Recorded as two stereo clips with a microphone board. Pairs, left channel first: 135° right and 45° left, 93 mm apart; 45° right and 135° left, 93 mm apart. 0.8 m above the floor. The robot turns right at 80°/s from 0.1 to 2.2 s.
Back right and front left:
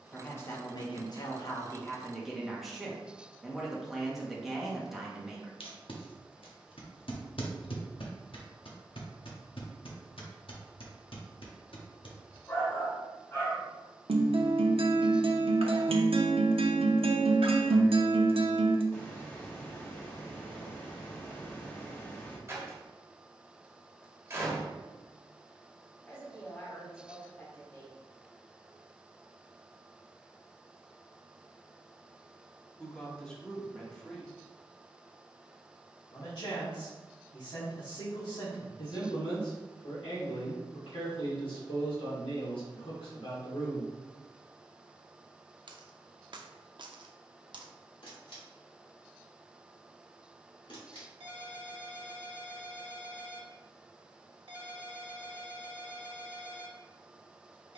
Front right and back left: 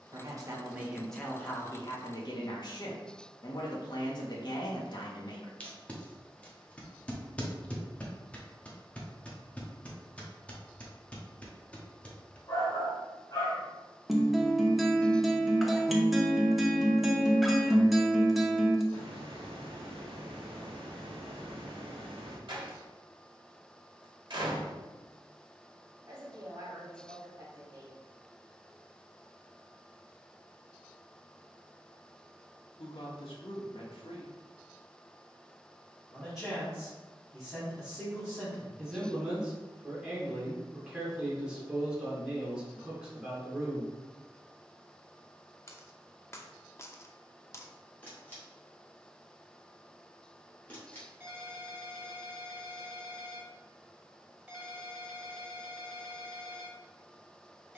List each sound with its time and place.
0.1 s a man speaking: 150° left, 0.9 m; by 5.5 s 40° right, 0.9 m
5.6 s tape being pulled: 120° right, 0.9 m
12.5 s a shout: 80° right, 1.6 m
14.1 s a guitar: 45° left, 0.6 m
18.9 s a hiss: 155° left, 1.1 m
22.5 s a door slam: 105° left, 1.2 m
26.1 s a woman speaking: 165° left, 1.8 m
32.8 s a woman speaking: 55° right, 1.3 m
36.1 s a man speaking: 140° right, 1.9 m
38.8 s a man speaking: 145° right, 2 m
45.7 s a dropped coin: 15° left, 0.5 m
48.0 s a camera shutter: 115° right, 1.8 m
51.2 s a ringtone: 60° left, 1.1 m